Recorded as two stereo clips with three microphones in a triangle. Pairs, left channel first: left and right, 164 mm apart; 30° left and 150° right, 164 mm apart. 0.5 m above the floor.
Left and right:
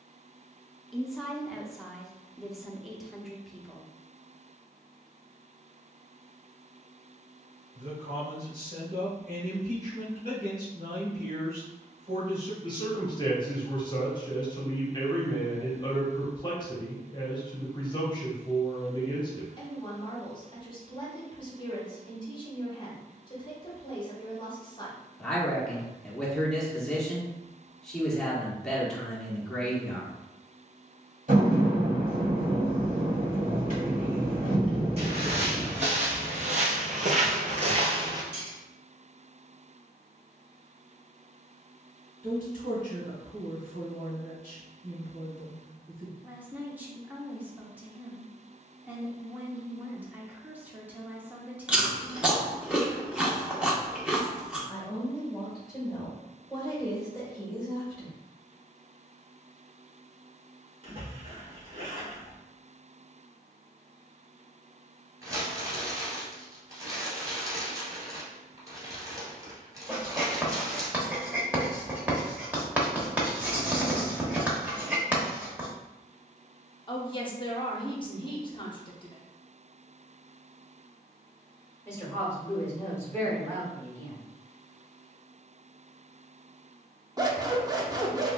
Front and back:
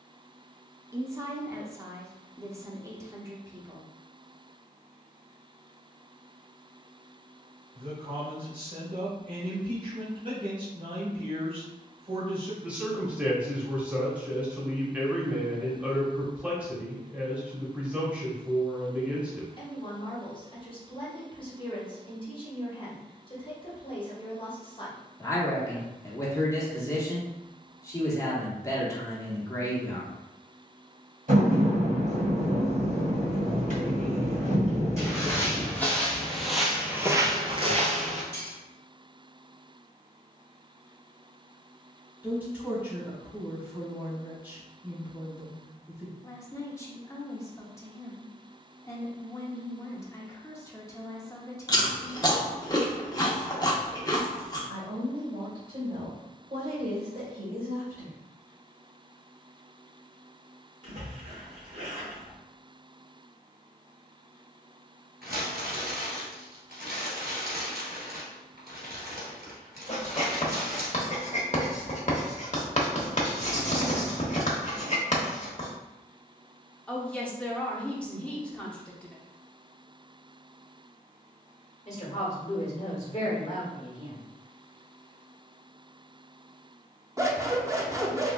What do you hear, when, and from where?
0.9 s a woman speaking: straight behind, 0.7 m
7.8 s a man speaking: 120° right, 1.1 m
12.6 s a man speaking: 135° left, 1.0 m
19.6 s a woman speaking: 55° left, 1.1 m
25.2 s a man speaking: 10° left, 1.0 m
31.3 s a door slam: 120° right, 1.7 m
35.0 s footsteps: 40° right, 1.6 m; by 38.2 s 150° right, 0.7 m
38.3 s cutlery clinking: 155° right, 1.7 m
42.2 s a woman speaking: 75° right, 1.5 m
46.2 s a woman speaking: 20° right, 0.8 m
51.7 s chewing: 10° right, 0.9 m
54.7 s a woman speaking: straight behind, 1.5 m
60.8 s a splash: 140° right, 1.7 m
65.2 s crumpling: 160° right, 1.9 m
69.9 s writing: 10° right, 1.1 m
76.9 s a woman speaking: 105° left, 0.8 m
81.8 s a woman speaking: 25° left, 1.5 m
87.2 s scissors: 110° right, 0.5 m